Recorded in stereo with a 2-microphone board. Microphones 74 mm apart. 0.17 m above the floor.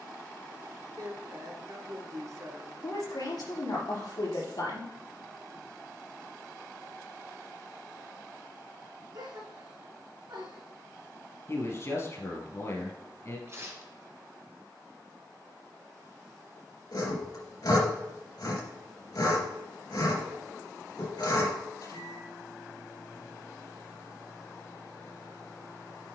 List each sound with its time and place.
1.0 s a woman speaking: 45° right (ahead or behind), 2.0 m
2.8 s a woman speaking: 70° left (ahead or behind), 3.5 m
9.1 s a gasp: 80° right, 3.5 m
11.5 s a man speaking: 40° left (ahead or behind), 2.5 m
13.5 s tearing paper: 40° right (ahead or behind), 2 m
16.9 s sawing: 65° left (ahead or behind), 3.5 m
21.8 s a microwave: 60° left (ahead or behind), 3.5 m